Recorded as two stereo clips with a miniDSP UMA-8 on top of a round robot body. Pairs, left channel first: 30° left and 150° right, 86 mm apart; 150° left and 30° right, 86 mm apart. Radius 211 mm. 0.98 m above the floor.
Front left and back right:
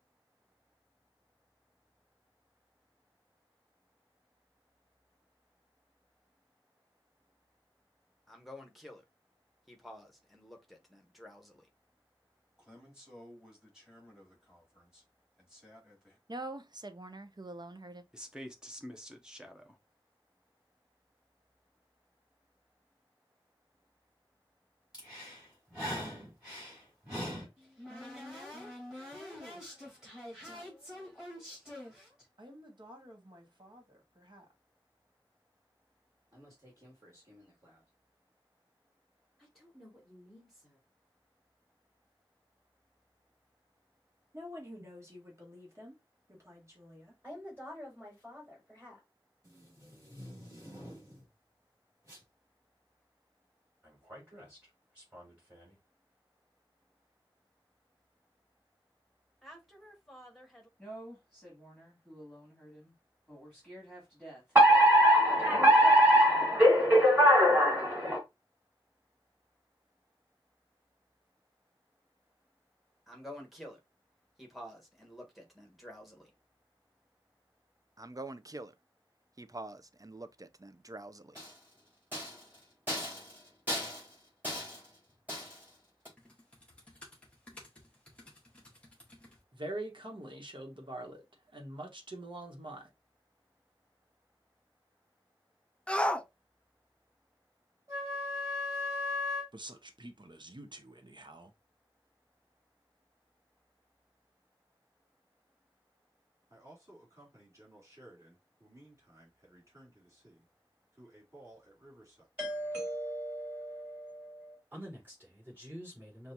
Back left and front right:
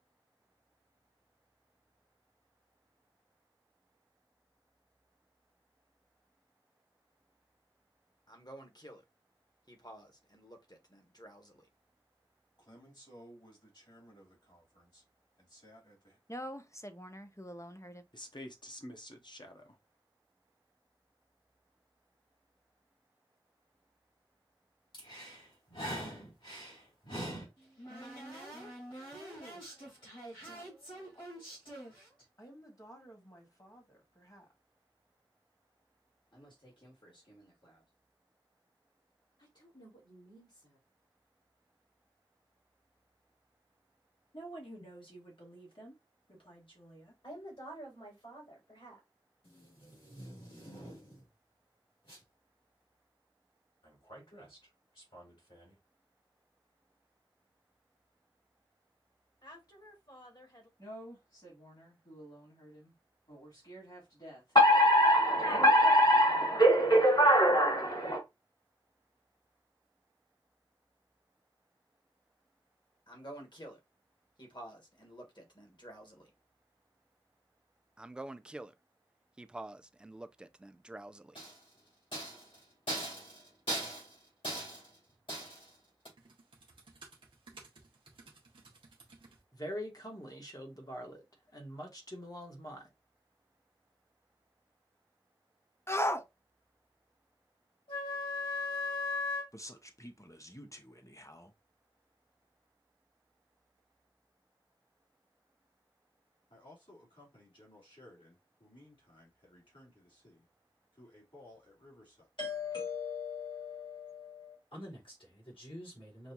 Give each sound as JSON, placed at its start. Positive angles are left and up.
{"t": 8.3, "sound": "a man speaking", "azimuth_deg": 120, "distance_m": 1.2}
{"t": 12.6, "sound": "a man speaking", "azimuth_deg": 130, "distance_m": 2.5}
{"t": 16.3, "sound": "a woman speaking", "azimuth_deg": -165, "distance_m": 0.7}
{"t": 18.1, "sound": "a man speaking", "azimuth_deg": 130, "distance_m": 0.7}
{"t": 24.9, "sound": "breathing", "azimuth_deg": 130, "distance_m": 4.5}
{"t": 27.6, "sound": "a cupboard door", "azimuth_deg": 130, "distance_m": 2.0}
{"t": 32.4, "sound": "a woman speaking", "azimuth_deg": -170, "distance_m": 1.6}
{"t": 36.3, "sound": "a man speaking", "azimuth_deg": 160, "distance_m": 1.9}
{"t": 39.4, "sound": "a woman speaking", "azimuth_deg": 125, "distance_m": 4.0}
{"t": 44.3, "sound": "a woman speaking", "azimuth_deg": 155, "distance_m": 1.7}
{"t": 47.2, "sound": "a woman speaking", "azimuth_deg": 140, "distance_m": 4.0}
{"t": 49.4, "sound": "tape being pulled", "azimuth_deg": 155, "distance_m": 3.0}
{"t": 53.8, "sound": "a man speaking", "azimuth_deg": 135, "distance_m": 4.0}
{"t": 59.4, "sound": "a woman speaking", "azimuth_deg": 120, "distance_m": 1.6}
{"t": 60.8, "sound": "a woman speaking", "azimuth_deg": 125, "distance_m": 2.5}
{"t": 64.5, "sound": "a fire alarm", "azimuth_deg": 140, "distance_m": 3.0}
{"t": 73.1, "sound": "a man speaking", "azimuth_deg": 120, "distance_m": 1.4}
{"t": 78.0, "sound": "a man speaking", "azimuth_deg": -110, "distance_m": 0.5}
{"t": 81.3, "sound": "a rattle", "azimuth_deg": 140, "distance_m": 4.0}
{"t": 86.2, "sound": "typing on a keyboard", "azimuth_deg": -45, "distance_m": 0.6}
{"t": 89.5, "sound": "a man speaking", "azimuth_deg": -170, "distance_m": 1.2}
{"t": 95.9, "sound": "a shout", "azimuth_deg": 105, "distance_m": 0.7}
{"t": 97.9, "sound": "a flute", "azimuth_deg": 155, "distance_m": 1.8}
{"t": 99.5, "sound": "a man speaking", "azimuth_deg": -165, "distance_m": 0.8}
{"t": 106.5, "sound": "a man speaking", "azimuth_deg": 155, "distance_m": 3.0}
{"t": 112.4, "sound": "a doorbell", "azimuth_deg": 140, "distance_m": 4.0}
{"t": 114.7, "sound": "a man speaking", "azimuth_deg": 145, "distance_m": 3.0}